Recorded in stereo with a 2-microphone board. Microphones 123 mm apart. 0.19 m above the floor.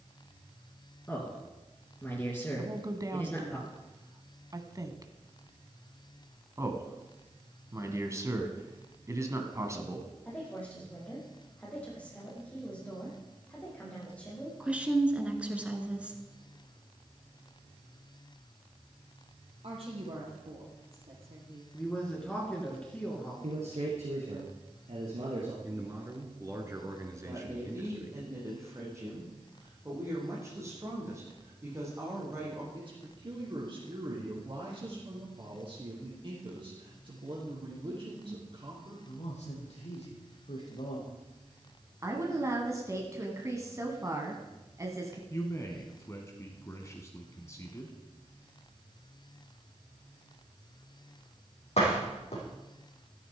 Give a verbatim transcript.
Oh, my dear sir, I won't go down it is not here. I think. Oh, my dear sir, it is not possible. Have they forced his windows? Have they took a skeleton key to his door? Have they come down the chimney? Questions and exercises. Archie, you are a fool, said Sir Hugh. We was a-talking of keel-hop. He went straight to return, at his mother's office. In the modern, larger organization uh, industry. Admitted Fred Jim, but we are much the strongest because our right of its peculiar obscurity arises from the policy of the Incas to blend the religions of copper, bronze, and Tahiti. First of all, I would allow the state to increase so far as is... You may, if Fletch be graciously conceded.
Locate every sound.
1.1 s a man speaking: 15° left (ahead or behind), 3 m
2.6 s a woman speaking: 30° right (ahead or behind), 1.3 m
6.6 s a man speaking: 25° right (ahead or behind), 1.7 m
10.2 s a woman speaking: 10° left (ahead or behind), 8 m
14.6 s a woman speaking: 10° right (ahead or behind), 2.0 m
19.6 s a woman speaking: 55° right (ahead or behind), 5 m
21.7 s a man speaking: 5° left (ahead or behind), 3 m
23.4 s a man speaking: 65° right (ahead or behind), 3.5 m
25.6 s a man speaking: 25° right (ahead or behind), 3 m
27.2 s a woman speaking: 25° right (ahead or behind), 7 m
32.7 s a man speaking: 40° right (ahead or behind), 5 m
39.1 s a man speaking: 60° left (ahead or behind), 7 m
42.0 s a woman speaking: 25° right (ahead or behind), 1.6 m
45.3 s a man speaking: 25° left (ahead or behind), 1.7 m
51.8 s a door slam: 60° left (ahead or behind), 6.5 m